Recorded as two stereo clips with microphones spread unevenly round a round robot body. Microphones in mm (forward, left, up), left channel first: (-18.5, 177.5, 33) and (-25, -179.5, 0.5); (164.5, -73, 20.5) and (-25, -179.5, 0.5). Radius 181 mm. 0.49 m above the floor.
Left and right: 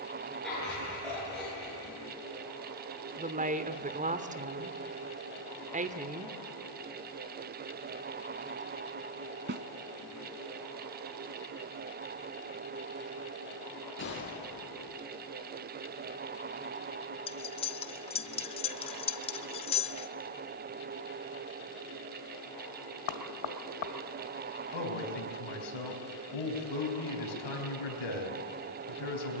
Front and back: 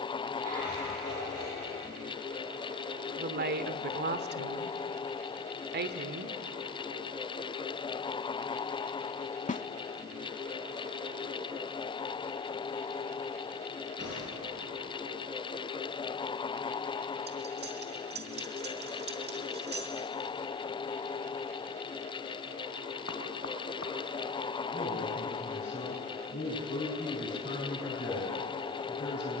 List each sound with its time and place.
0.4 s laughter: 175° left, 9 m
3.2 s a woman speaking: 150° right, 1.2 m
9.5 s a snare drum: 25° right, 0.8 m
14.0 s a gunshot: 150° left, 3.5 m
17.3 s cutlery clinking: 165° left, 0.8 m
23.1 s knocking: 90° left, 1.8 m
24.7 s a man speaking: 100° left, 4.5 m